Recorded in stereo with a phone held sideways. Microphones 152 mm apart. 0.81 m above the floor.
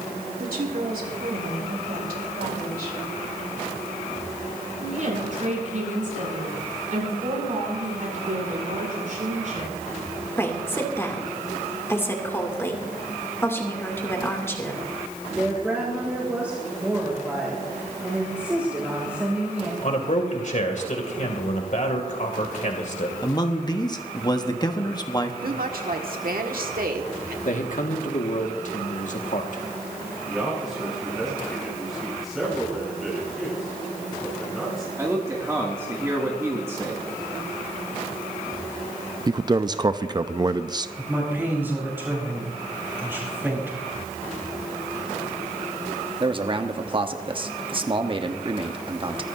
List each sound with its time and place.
0.4 s a woman speaking: 75° right (ahead or behind), 3.5 m
4.8 s a woman speaking: 60° right (ahead or behind), 7 m
10.4 s a woman speaking: 15° left (ahead or behind), 2.5 m
15.3 s a woman speaking: 10° right (ahead or behind), 3 m
19.8 s a man speaking: 55° left (ahead or behind), 2.5 m
23.2 s a man speaking: 25° left (ahead or behind), 1.1 m
25.4 s a woman speaking: 75° right (ahead or behind), 1.9 m
27.4 s a man speaking: 55° left (ahead or behind), 1.6 m
30.3 s a man speaking: centre (ahead or behind), 7.5 m
35.0 s a man speaking: 20° right (ahead or behind), 2 m
39.3 s a man speaking: 30° right (ahead or behind), 0.6 m
41.0 s a woman speaking: 15° right (ahead or behind), 8.5 m
46.2 s a man speaking: 35° right (ahead or behind), 1.1 m